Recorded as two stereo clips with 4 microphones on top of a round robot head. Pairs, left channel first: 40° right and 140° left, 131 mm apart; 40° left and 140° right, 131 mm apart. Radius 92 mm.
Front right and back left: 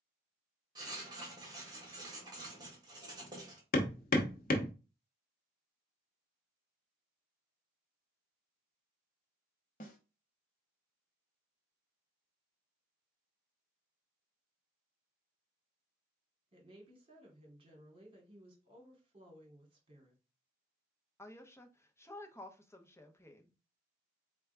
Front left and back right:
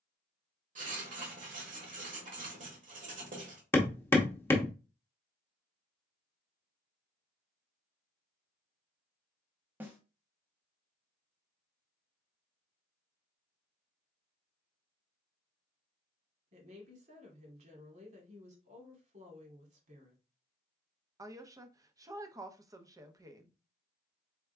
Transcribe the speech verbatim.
It may be said of him generally that he was overflowing with spirit. Alyosha, shall I call for some champagne?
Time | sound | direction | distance
0.8 | writing | 160° right | 1.8 m
3.7 | hammering | 35° right | 0.7 m
9.8 | a snare drum | 65° right | 0.8 m
16.5 | a woman speaking | 170° right | 1.8 m
21.2 | a woman speaking | 95° right | 0.7 m